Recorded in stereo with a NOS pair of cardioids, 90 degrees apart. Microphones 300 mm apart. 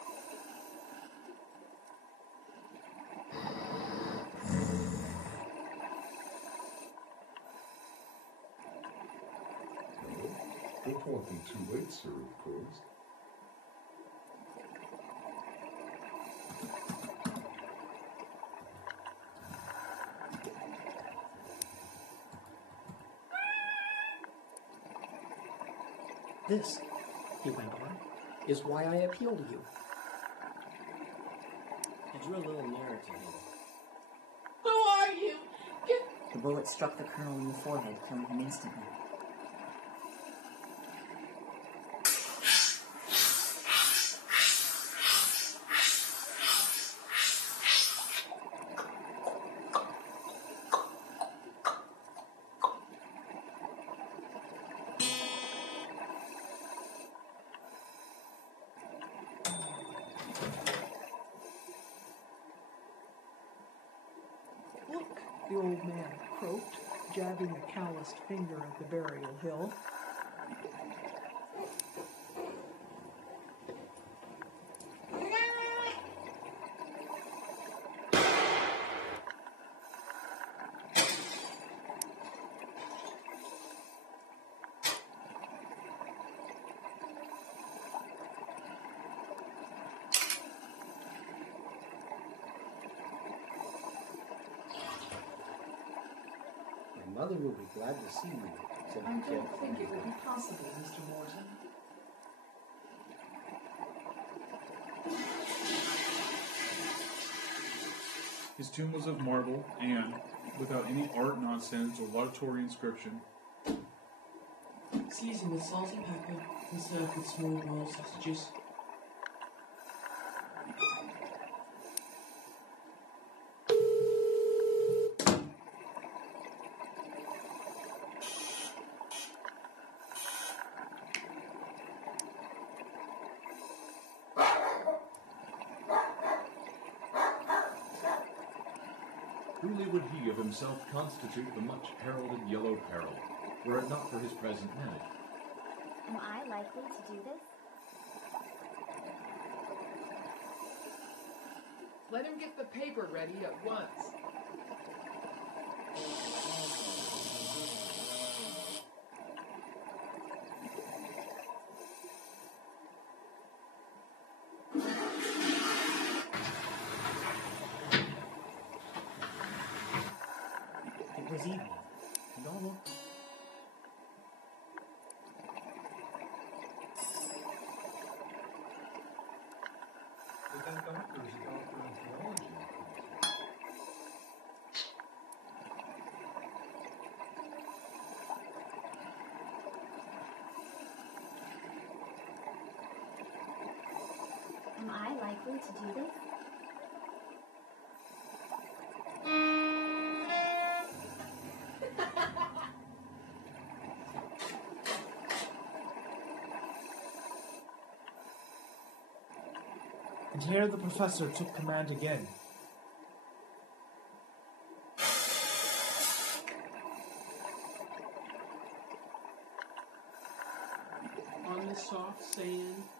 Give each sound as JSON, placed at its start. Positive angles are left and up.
{"t": 3.3, "sound": "snoring", "azimuth_deg": 45, "distance_m": 0.7}
{"t": 10.0, "sound": "a man speaking", "azimuth_deg": -35, "distance_m": 1.3}
{"t": 16.5, "sound": "typing on a keyboard", "azimuth_deg": -15, "distance_m": 0.9}
{"t": 23.3, "sound": "singing", "azimuth_deg": -70, "distance_m": 1.8}
{"t": 26.5, "sound": "a man speaking", "azimuth_deg": 55, "distance_m": 0.6}
{"t": 32.1, "sound": "a man speaking", "azimuth_deg": 20, "distance_m": 0.6}
{"t": 34.6, "sound": "a shout", "azimuth_deg": -15, "distance_m": 0.9}
{"t": 36.3, "sound": "a man speaking", "azimuth_deg": -10, "distance_m": 0.7}
{"t": 42.0, "sound": "a bird", "azimuth_deg": 60, "distance_m": 0.7}
{"t": 48.3, "sound": "ticking", "azimuth_deg": 70, "distance_m": 1.3}
{"t": 55.0, "sound": "a guitar", "azimuth_deg": 50, "distance_m": 1.0}
{"t": 59.5, "sound": "a microwave", "azimuth_deg": 40, "distance_m": 0.6}
{"t": 64.9, "sound": "a woman speaking", "azimuth_deg": 0, "distance_m": 0.6}
{"t": 71.5, "sound": "a cat meowing", "azimuth_deg": 25, "distance_m": 0.8}
{"t": 78.1, "sound": "an explosion", "azimuth_deg": -40, "distance_m": 1.3}
{"t": 81.0, "sound": "breaking glass", "azimuth_deg": 35, "distance_m": 2.5}
{"t": 90.1, "sound": "a camera shutter", "azimuth_deg": -45, "distance_m": 0.5}
{"t": 94.7, "sound": "a splash", "azimuth_deg": 50, "distance_m": 2.0}
{"t": 97.0, "sound": "a man speaking", "azimuth_deg": -35, "distance_m": 0.8}
{"t": 99.0, "sound": "a woman speaking", "azimuth_deg": -70, "distance_m": 1.5}
{"t": 105.0, "sound": "a toilet flushing", "azimuth_deg": 30, "distance_m": 2.0}
{"t": 108.6, "sound": "a man speaking", "azimuth_deg": -35, "distance_m": 0.9}
{"t": 113.7, "sound": "a whoosh", "azimuth_deg": 30, "distance_m": 1.9}
{"t": 115.1, "sound": "a woman speaking", "azimuth_deg": 35, "distance_m": 2.5}
{"t": 120.8, "sound": "a violin", "azimuth_deg": 40, "distance_m": 1.0}
{"t": 123.7, "sound": "a phone ringing", "azimuth_deg": -30, "distance_m": 0.6}
{"t": 125.2, "sound": "a door slam", "azimuth_deg": 70, "distance_m": 0.6}
{"t": 128.2, "sound": "a doorbell", "azimuth_deg": 40, "distance_m": 2.0}
{"t": 131.1, "sound": "a finger snap", "azimuth_deg": -60, "distance_m": 0.6}
{"t": 134.4, "sound": "a dog barking", "azimuth_deg": 60, "distance_m": 1.8}
{"t": 139.6, "sound": "a man speaking", "azimuth_deg": -50, "distance_m": 0.7}
{"t": 146.1, "sound": "a woman speaking", "azimuth_deg": 5, "distance_m": 0.6}
{"t": 152.1, "sound": "a woman speaking", "azimuth_deg": 50, "distance_m": 1.1}
{"t": 156.0, "sound": "a cupboard door", "azimuth_deg": 70, "distance_m": 0.9}
{"t": 164.7, "sound": "a toilet flushing", "azimuth_deg": 45, "distance_m": 1.6}
{"t": 166.3, "sound": "a sliding door", "azimuth_deg": 40, "distance_m": 0.6}
{"t": 171.2, "sound": "a man speaking", "azimuth_deg": 25, "distance_m": 0.7}
{"t": 172.8, "sound": "a guitar", "azimuth_deg": 40, "distance_m": 2.0}
{"t": 176.9, "sound": "a doorbell", "azimuth_deg": 35, "distance_m": 1.9}
{"t": 180.5, "sound": "a man speaking", "azimuth_deg": -25, "distance_m": 1.3}
{"t": 183.2, "sound": "a guitar", "azimuth_deg": -15, "distance_m": 0.6}
{"t": 184.7, "sound": "dishes clattering", "azimuth_deg": 30, "distance_m": 1.1}
{"t": 194.8, "sound": "a woman speaking", "azimuth_deg": 0, "distance_m": 1.1}
{"t": 199.2, "sound": "a violin", "azimuth_deg": 15, "distance_m": 0.9}
{"t": 200.9, "sound": "laughter", "azimuth_deg": -30, "distance_m": 0.8}
{"t": 204.4, "sound": "chopping", "azimuth_deg": 35, "distance_m": 2.0}
{"t": 210.3, "sound": "a man speaking", "azimuth_deg": -15, "distance_m": 0.6}
{"t": 215.0, "sound": "breathing", "azimuth_deg": 65, "distance_m": 1.8}
{"t": 216.5, "sound": "a finger snap", "azimuth_deg": -65, "distance_m": 0.9}
{"t": 221.4, "sound": "a woman speaking", "azimuth_deg": -60, "distance_m": 0.7}